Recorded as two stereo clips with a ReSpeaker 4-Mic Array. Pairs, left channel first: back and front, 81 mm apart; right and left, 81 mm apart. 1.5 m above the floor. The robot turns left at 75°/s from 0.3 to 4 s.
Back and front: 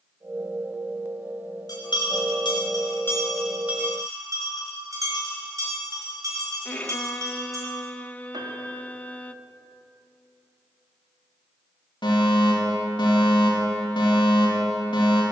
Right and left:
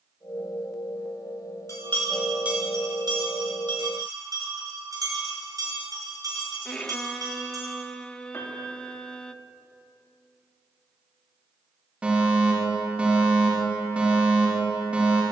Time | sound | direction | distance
1.7 | a bell | 140° right | 6.5 m
6.7 | a violin | 150° right | 0.7 m
8.3 | a piano | 30° right | 3 m
12.0 | a fire alarm | 165° left | 5 m